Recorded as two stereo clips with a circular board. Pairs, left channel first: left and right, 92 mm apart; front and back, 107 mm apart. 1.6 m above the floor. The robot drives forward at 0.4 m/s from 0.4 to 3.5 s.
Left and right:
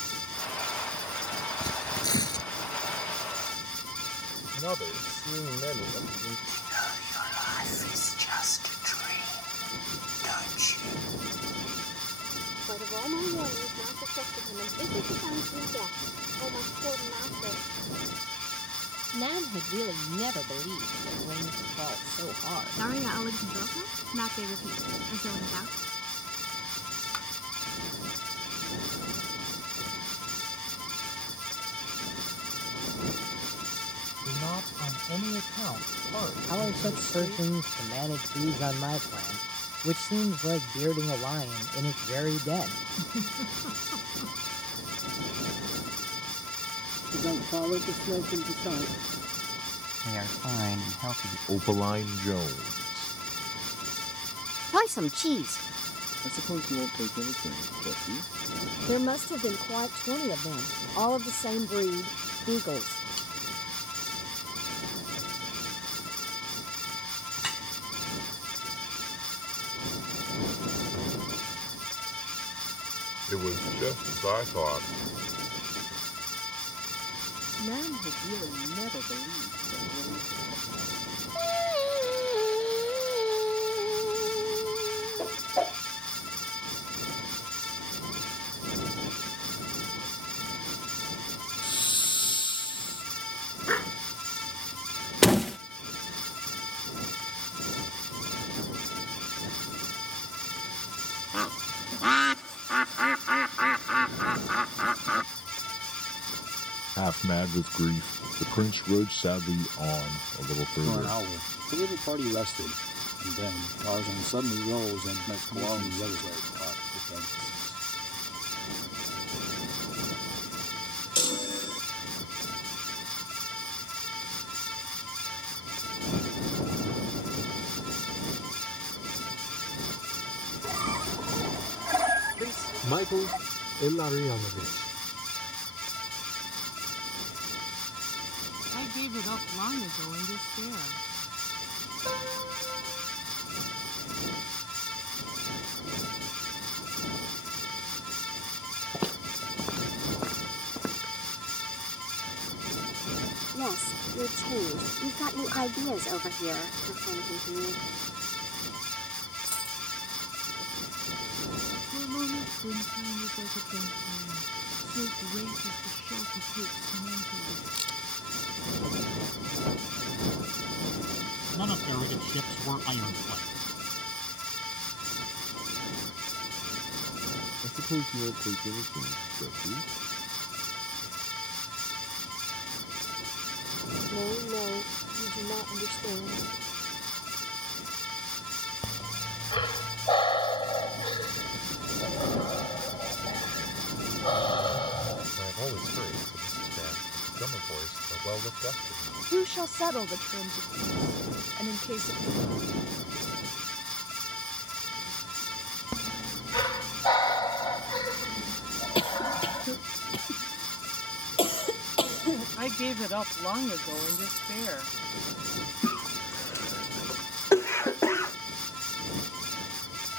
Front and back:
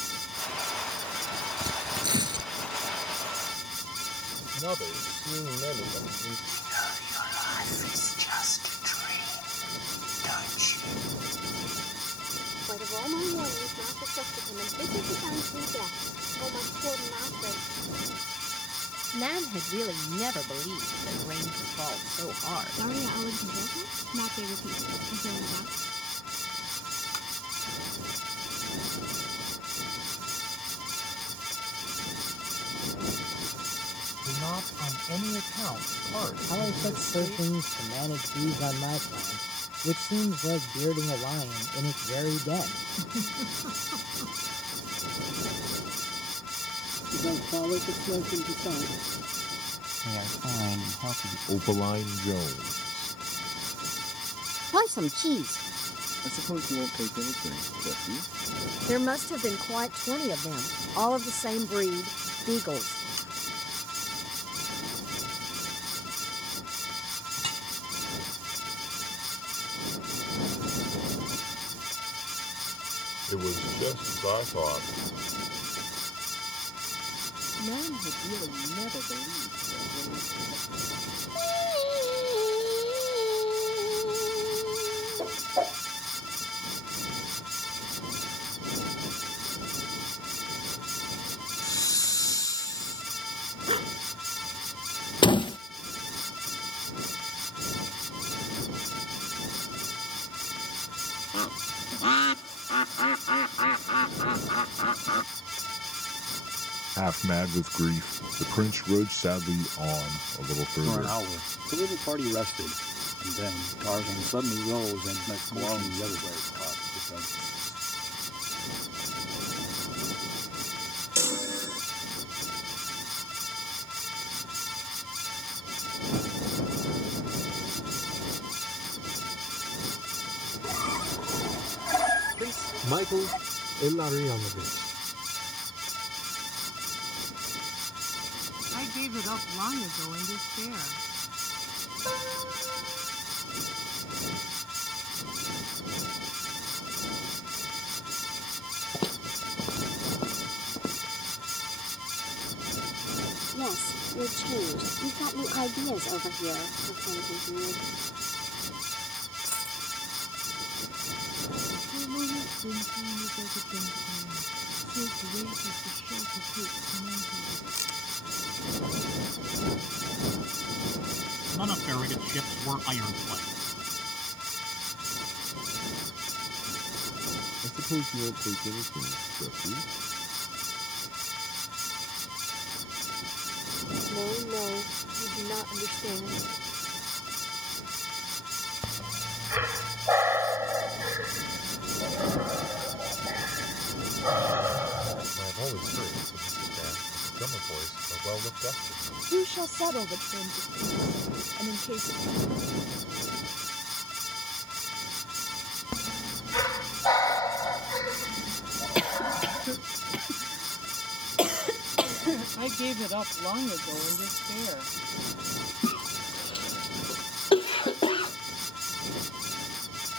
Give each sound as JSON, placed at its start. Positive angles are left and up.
{"t": 1.6, "sound": "tearing paper", "azimuth_deg": 130}
{"t": 4.5, "sound": "a man speaking", "azimuth_deg": 145}
{"t": 6.5, "sound": "whispering", "azimuth_deg": 45}
{"t": 12.7, "sound": "a woman speaking", "azimuth_deg": -125}
{"t": 19.1, "sound": "a woman speaking", "azimuth_deg": -100}
{"t": 22.8, "sound": "a woman speaking", "azimuth_deg": 175}
{"t": 27.1, "sound": "tapping", "azimuth_deg": 15}
{"t": 34.2, "sound": "a woman speaking", "azimuth_deg": 65}
{"t": 36.5, "sound": "a man speaking", "azimuth_deg": 0}
{"t": 43.0, "sound": "a giggle", "azimuth_deg": 130}
{"t": 47.1, "sound": "a woman speaking", "azimuth_deg": -20}
{"t": 50.0, "sound": "a man speaking", "azimuth_deg": -155}
{"t": 51.5, "sound": "a man speaking", "azimuth_deg": -5}
{"t": 54.7, "sound": "a woman speaking", "azimuth_deg": -175}
{"t": 56.2, "sound": "a man speaking", "azimuth_deg": 120}
{"t": 58.9, "sound": "a woman speaking", "azimuth_deg": 90}
{"t": 63.2, "sound": "sawing", "azimuth_deg": -115}
{"t": 67.4, "sound": "dripping", "azimuth_deg": -175}
{"t": 73.3, "sound": "a man speaking", "azimuth_deg": 20}
{"t": 77.6, "sound": "a woman speaking", "azimuth_deg": 40}
{"t": 81.3, "sound": "singing", "azimuth_deg": 15}
{"t": 85.2, "sound": "a whoosh", "azimuth_deg": 155}
{"t": 91.6, "sound": "a hiss", "azimuth_deg": 55}
{"t": 93.7, "sound": "a dog barking", "azimuth_deg": 155}
{"t": 95.2, "sound": "a door slam", "azimuth_deg": 0}
{"t": 101.3, "sound": "a bird", "azimuth_deg": 0}
{"t": 107.0, "sound": "a man speaking", "azimuth_deg": 120}
{"t": 110.8, "sound": "a man speaking", "azimuth_deg": -105}
{"t": 115.3, "sound": "a man speaking", "azimuth_deg": -60}
{"t": 121.2, "sound": "a chime", "azimuth_deg": 115}
{"t": 130.6, "sound": "a squeak", "azimuth_deg": -50}
{"t": 132.4, "sound": "a man speaking", "azimuth_deg": 130}
{"t": 138.7, "sound": "a woman speaking", "azimuth_deg": 110}
{"t": 142.1, "sound": "a piano", "azimuth_deg": -125}
{"t": 148.9, "sound": "footsteps", "azimuth_deg": -25}
{"t": 153.5, "sound": "a woman speaking", "azimuth_deg": 25}
{"t": 159.5, "sound": "a dropped coin", "azimuth_deg": 70}
{"t": 161.9, "sound": "a woman speaking", "azimuth_deg": 180}
{"t": 167.8, "sound": "a crack", "azimuth_deg": -115}
{"t": 171.5, "sound": "a man speaking", "azimuth_deg": 105}
{"t": 177.6, "sound": "a man speaking", "azimuth_deg": -125}
{"t": 184.1, "sound": "a woman speaking", "azimuth_deg": 105}
{"t": 188.8, "sound": "breathing", "azimuth_deg": 115}
{"t": 195.3, "sound": "a man speaking", "azimuth_deg": 50}
{"t": 199.3, "sound": "a woman speaking", "azimuth_deg": -170}
{"t": 205.9, "sound": "breathing", "azimuth_deg": 55}
{"t": 208.9, "sound": "a cough", "azimuth_deg": 100}
{"t": 212.6, "sound": "a woman speaking", "azimuth_deg": 165}
{"t": 213.9, "sound": "a dropped coin", "azimuth_deg": 115}
{"t": 215.8, "sound": "a cough", "azimuth_deg": 30}